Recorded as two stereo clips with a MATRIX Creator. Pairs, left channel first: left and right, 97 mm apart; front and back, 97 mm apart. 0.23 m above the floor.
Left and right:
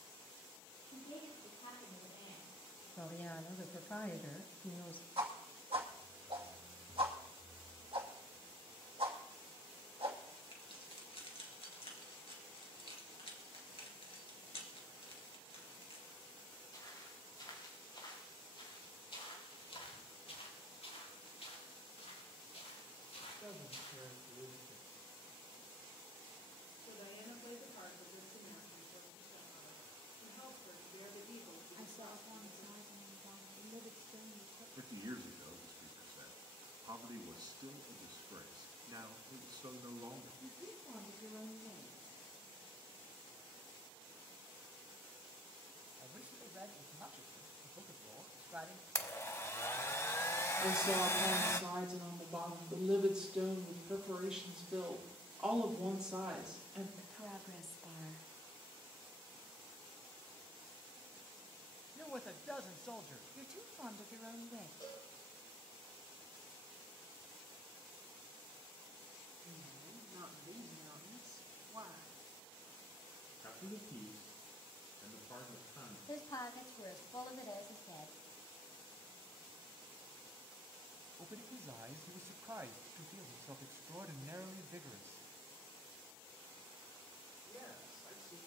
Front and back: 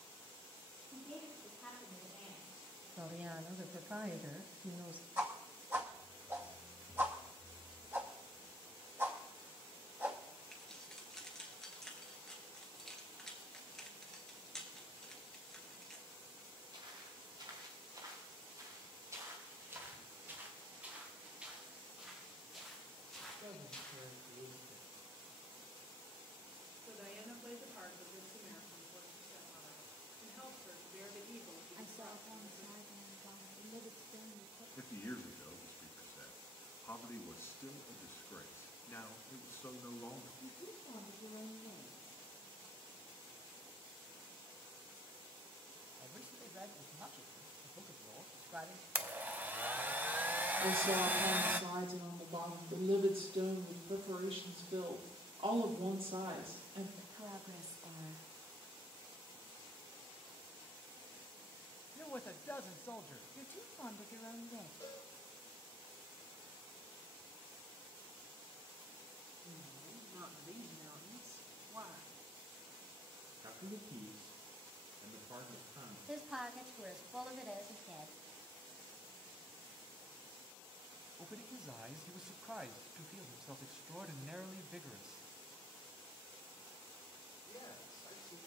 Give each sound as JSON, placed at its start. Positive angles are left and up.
{"t": 0.9, "sound": "a woman speaking", "azimuth_deg": 85, "distance_m": 6.5}
{"t": 3.0, "sound": "a woman speaking", "azimuth_deg": 135, "distance_m": 1.3}
{"t": 5.2, "sound": "a whoosh", "azimuth_deg": -115, "distance_m": 2.5}
{"t": 10.5, "sound": "keys jangling", "azimuth_deg": 85, "distance_m": 3.0}
{"t": 16.7, "sound": "footsteps", "azimuth_deg": 140, "distance_m": 5.0}
{"t": 23.3, "sound": "a man speaking", "azimuth_deg": 180, "distance_m": 6.0}
{"t": 26.9, "sound": "a woman speaking", "azimuth_deg": 100, "distance_m": 5.0}
{"t": 31.8, "sound": "a woman speaking", "azimuth_deg": -135, "distance_m": 3.0}
{"t": 34.8, "sound": "a man speaking", "azimuth_deg": -55, "distance_m": 2.5}
{"t": 40.4, "sound": "a woman speaking", "azimuth_deg": 25, "distance_m": 5.0}
{"t": 46.0, "sound": "a man speaking", "azimuth_deg": -135, "distance_m": 1.3}
{"t": 49.0, "sound": "a blender", "azimuth_deg": 125, "distance_m": 0.8}
{"t": 50.6, "sound": "a woman speaking", "azimuth_deg": -175, "distance_m": 5.0}
{"t": 57.1, "sound": "a woman speaking", "azimuth_deg": 180, "distance_m": 1.4}
{"t": 62.0, "sound": "a man speaking", "azimuth_deg": 20, "distance_m": 1.0}
{"t": 63.4, "sound": "a woman speaking", "azimuth_deg": -20, "distance_m": 1.0}
{"t": 64.8, "sound": "a cowbell", "azimuth_deg": 60, "distance_m": 8.0}
{"t": 69.4, "sound": "a woman speaking", "azimuth_deg": -130, "distance_m": 2.5}
{"t": 73.4, "sound": "a man speaking", "azimuth_deg": 145, "distance_m": 2.5}
{"t": 76.1, "sound": "a woman speaking", "azimuth_deg": 100, "distance_m": 1.3}
{"t": 81.2, "sound": "a man speaking", "azimuth_deg": -105, "distance_m": 1.1}
{"t": 87.5, "sound": "a man speaking", "azimuth_deg": 40, "distance_m": 8.5}